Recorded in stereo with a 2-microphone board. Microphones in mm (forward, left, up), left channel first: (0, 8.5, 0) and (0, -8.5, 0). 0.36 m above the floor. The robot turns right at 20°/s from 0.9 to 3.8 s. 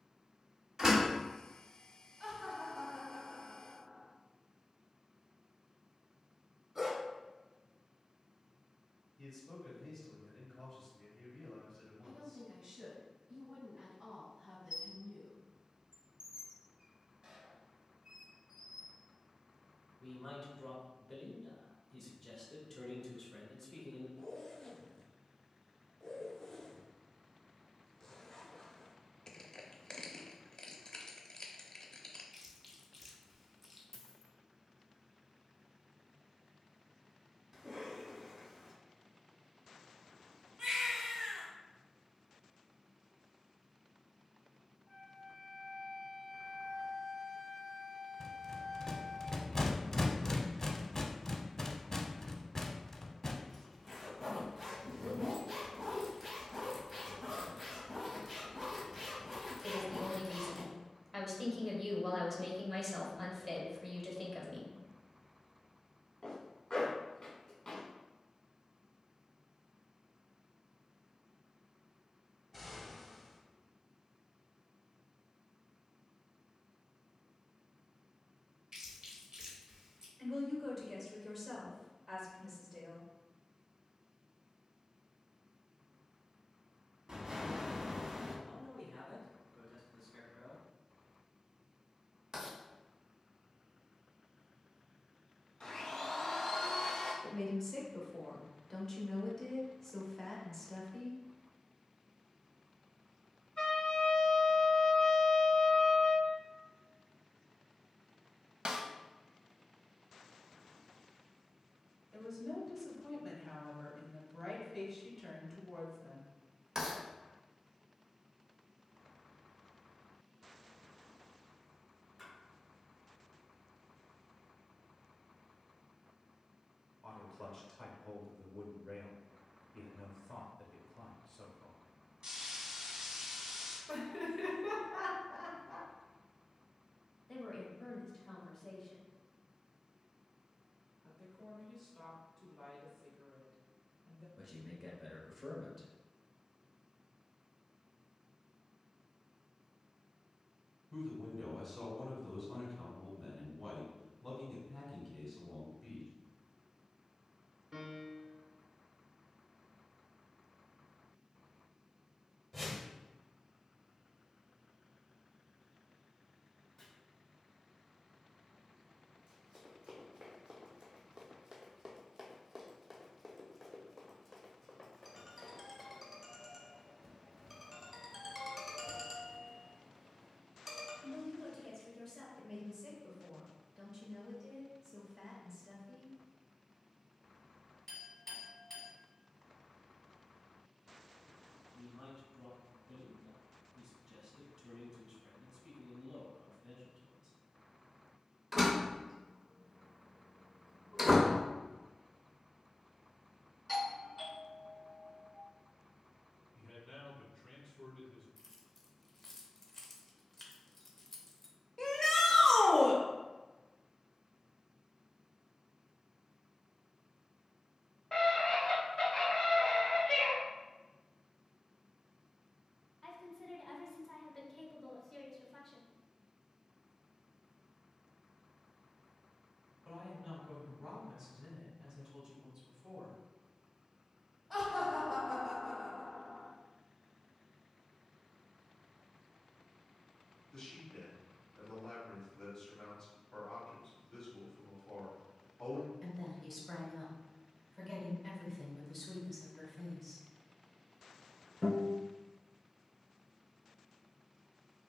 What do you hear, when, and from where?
0.8 s a door slam: 30° right (ahead or behind), 1.2 m; by 1.0 s 35° right (ahead or behind), 1.2 m
2.2 s laughter: 25° right (ahead or behind), 1.1 m; by 4.1 s 20° right (ahead or behind), 1.1 m
6.8 s a dog barking: 25° right (ahead or behind), 0.9 m
9.2 s a man speaking: 15° left (ahead or behind), 1.9 m
12.0 s a woman speaking: 45° right (ahead or behind), 1.9 m
14.7 s a squeak: 70° right (ahead or behind), 0.9 m
20.0 s a man speaking: 10° left (ahead or behind), 1.1 m
24.2 s a zipper: 30° left (ahead or behind), 0.6 m
29.3 s crushing: 45° left (ahead or behind), 0.5 m
32.3 s chewing: 15° right (ahead or behind), 0.8 m
33.9 s a dropped coin: 30° left (ahead or behind), 0.9 m
37.5 s a cough: 35° right (ahead or behind), 1.4 m
40.6 s a baby crying: 60° right (ahead or behind), 1.2 m
44.9 s a flute: 15° left (ahead or behind), 0.7 m
48.2 s a rattle: 30° left (ahead or behind), 0.5 m
53.5 s a zipper: 10° right (ahead or behind), 1.3 m
59.6 s a woman speaking: 5° right (ahead or behind), 1.0 m
66.2 s a zipper: 50° left (ahead or behind), 1.2 m
72.5 s an explosion: 5° right (ahead or behind), 0.9 m
78.7 s chewing: 45° right (ahead or behind), 0.9 m
80.2 s a woman speaking: 5° right (ahead or behind), 1.1 m
87.1 s an explosion: 65° right (ahead or behind), 1.0 m
88.5 s a man speaking: 25° right (ahead or behind), 1.1 m
92.3 s writing: 35° right (ahead or behind), 1.2 m
95.6 s a blender: 65° left (ahead or behind), 1.5 m
97.2 s a woman speaking: 15° left (ahead or behind), 0.8 m
103.6 s a trumpet: 55° left (ahead or behind), 1.6 m
108.7 s a snare drum: 75° right (ahead or behind), 0.5 m
112.1 s a woman speaking: 10° right (ahead or behind), 1.2 m
116.8 s writing: 35° right (ahead or behind), 1.2 m
122.2 s a splash: 15° right (ahead or behind), 1.7 m
127.0 s a man speaking: 20° left (ahead or behind), 0.8 m
132.2 s frying: 60° right (ahead or behind), 1.5 m
133.9 s laughter: 15° right (ahead or behind), 1.3 m
137.3 s a woman speaking: 20° left (ahead or behind), 1.5 m
141.0 s a woman speaking: 10° left (ahead or behind), 0.9 m
144.4 s a man speaking: 20° right (ahead or behind), 0.9 m
150.9 s a man speaking: 10° left (ahead or behind), 1.1 m
157.7 s a piano: 40° right (ahead or behind), 0.9 m
162.5 s a whoosh: 5° left (ahead or behind), 0.6 m
166.8 s chopping: 20° left (ahead or behind), 1.3 m
169.2 s running footsteps: 75° right (ahead or behind), 1.7 m; by 176.0 s 25° left (ahead or behind), 2 m
175.1 s a ringtone: 15° right (ahead or behind), 0.8 m
181.0 s a woman speaking: 30° left (ahead or behind), 1.6 m
182.4 s a woman speaking: 30° right (ahead or behind), 1.0 m
187.9 s a clink: 35° left (ahead or behind), 1.6 m
191.7 s a man speaking: 40° right (ahead or behind), 1.9 m
198.5 s a door slam: 15° right (ahead or behind), 0.7 m
203.7 s a doorbell: 10° right (ahead or behind), 1.2 m
206.5 s a man speaking: 30° left (ahead or behind), 1.6 m
208.4 s keys jangling: 15° left (ahead or behind), 0.7 m
211.8 s a shout: 25° left (ahead or behind), 0.8 m
218.1 s a scream: 40° left (ahead or behind), 1.9 m
223.0 s a woman speaking: 10° left (ahead or behind), 0.9 m
229.8 s a woman speaking: 65° right (ahead or behind), 2.0 m
234.5 s laughter: 10° right (ahead or behind), 1.0 m
240.5 s a man speaking: 30° left (ahead or behind), 1.9 m
246.0 s a woman speaking: 5° left (ahead or behind), 1.1 m
251.6 s a guitar: 5° right (ahead or behind), 1.3 m